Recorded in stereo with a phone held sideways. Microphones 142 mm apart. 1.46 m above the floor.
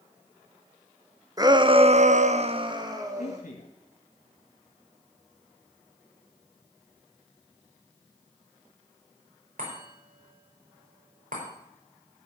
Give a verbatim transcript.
Enfim.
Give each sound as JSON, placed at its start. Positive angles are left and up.
{"t": 1.4, "sound": "a shout", "side_deg": -25, "distance_m": 0.9}
{"t": 3.2, "sound": "a man speaking", "side_deg": 75, "distance_m": 1.6}
{"t": 9.6, "sound": "a chime", "side_deg": -75, "distance_m": 5.5}